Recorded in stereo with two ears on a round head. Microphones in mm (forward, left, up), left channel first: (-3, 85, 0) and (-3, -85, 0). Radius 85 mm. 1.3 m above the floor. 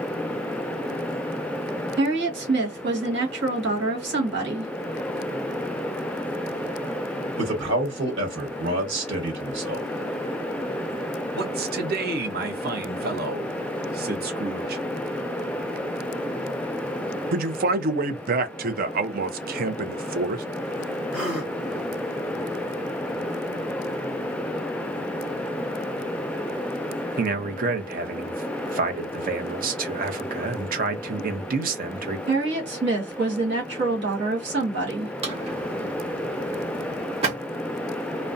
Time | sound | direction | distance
2.0 | a woman speaking | 65° right (ahead or behind) | 1.3 m
7.4 | a man speaking | 65° right (ahead or behind) | 1.2 m
11.3 | a man speaking | 55° right (ahead or behind) | 0.8 m
17.3 | a man speaking | 50° right (ahead or behind) | 0.5 m
21.1 | a gasp | 10° right (ahead or behind) | 1.5 m
27.2 | a man speaking | 45° right (ahead or behind) | 0.7 m
32.3 | a woman speaking | 65° right (ahead or behind) | 1.3 m
35.2 | a drawer | 35° right (ahead or behind) | 1.1 m